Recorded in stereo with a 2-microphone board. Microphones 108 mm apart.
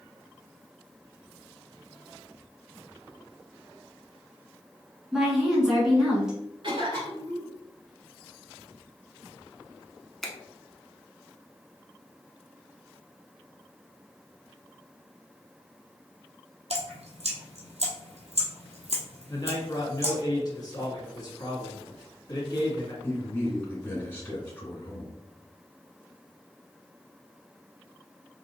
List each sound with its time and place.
5.1 s a woman speaking: 5° right (ahead or behind), 1.5 m
6.6 s a cough: 50° right (ahead or behind), 2 m
10.2 s a finger snap: 5° left (ahead or behind), 0.9 m
16.7 s dripping: 75° right (ahead or behind), 1.0 m
19.3 s a man speaking: 35° left (ahead or behind), 1.4 m
23.0 s a man speaking: 20° left (ahead or behind), 2.0 m